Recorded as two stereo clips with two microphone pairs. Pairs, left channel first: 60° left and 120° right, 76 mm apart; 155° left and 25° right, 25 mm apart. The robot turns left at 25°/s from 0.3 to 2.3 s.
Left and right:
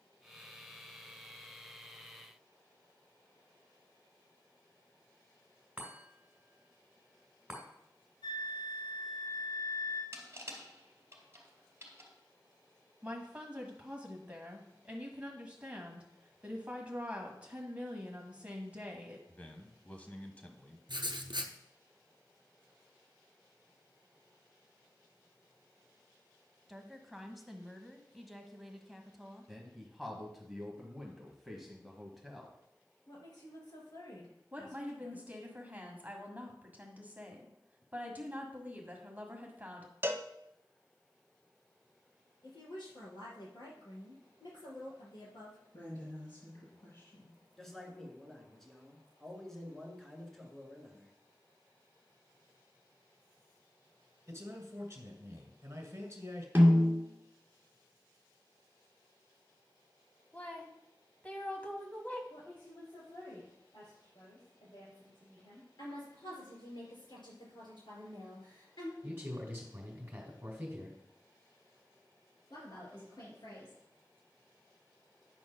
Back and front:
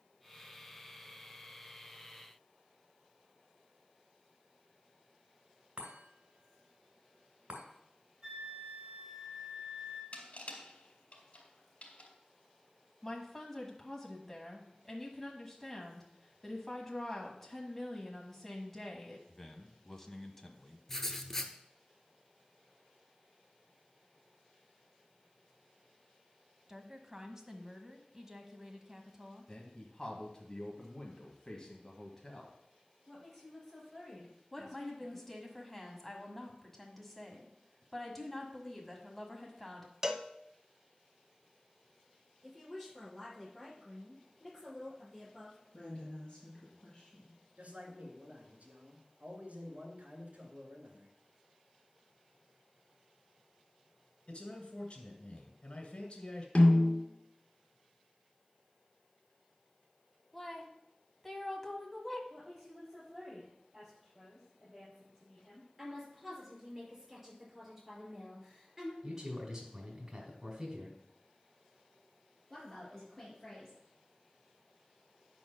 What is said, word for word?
My funds are deposited there, and you can understand that if I draw out ten million on the same day, it... Then, listening intently... Darker crimes than murder? Ejaculated Capitola. Then he hobbled to the open window facing the hotel. What makes you look so flurried? What might have been the state of her hands, I will not pretend to say. But I do not believe that her lover had found... If you wish for a lively bright green, mix a little of the above. Brandon asked a good question. Just like me when I was young, always in one kind of trouble or another. It's an unfortunate name, and I fancy I... Why, they are all going away. What makes you look so flurried? Asked Rose, advancing to meet him. I must positively make a sketch of the cottage by the mill. And you two are disappointed and cut a poor figure. Walkabout is a quaint phrase.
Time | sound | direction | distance
5.8 | a chime | 45° right | 2.5 m
8.2 | a flute | 50° left | 2.5 m
10.1 | crushing | straight behind | 2 m
13.0 | a woman speaking | 155° right | 1.2 m
19.3 | a man speaking | 100° left | 1.0 m
20.9 | writing | 130° right | 1.0 m
26.7 | a woman speaking | 35° right | 1.0 m
29.5 | a man speaking | 145° left | 1.4 m
33.1 | a woman speaking | 75° left | 4 m
34.5 | a woman speaking | 135° right | 1.6 m
40.0 | a cowbell | 85° right | 0.7 m
42.4 | a woman speaking | 65° left | 4 m
45.7 | a woman speaking | 85° left | 3 m
47.6 | a man speaking | 25° right | 2 m
54.3 | a man speaking | 175° right | 2 m
56.5 | a snare drum | 175° left | 2 m
60.3 | a woman speaking | 95° left | 1.3 m
62.3 | a woman speaking | 50° left | 5 m
65.8 | a woman speaking | 55° left | 5 m
69.0 | a man speaking | 75° right | 1.7 m
72.5 | a woman speaking | 70° left | 4 m